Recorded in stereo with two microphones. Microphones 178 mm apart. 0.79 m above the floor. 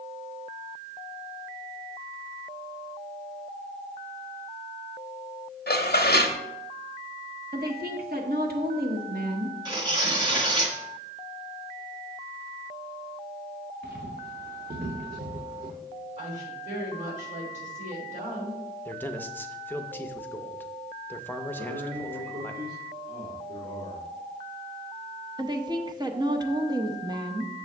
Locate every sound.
5.7 s dishes clattering: 65° left (ahead or behind), 0.6 m
7.5 s a woman speaking: 60° right (ahead or behind), 1.3 m
9.7 s tearing paper: 25° right (ahead or behind), 1.6 m
13.8 s footsteps: 65° right (ahead or behind), 3 m; by 15.8 s 45° right (ahead or behind), 2 m
16.2 s a woman speaking: 45° right (ahead or behind), 3 m
18.9 s a man speaking: 10° left (ahead or behind), 0.6 m
21.5 s a man speaking: 70° right (ahead or behind), 2.5 m
25.4 s a woman speaking: 25° right (ahead or behind), 0.6 m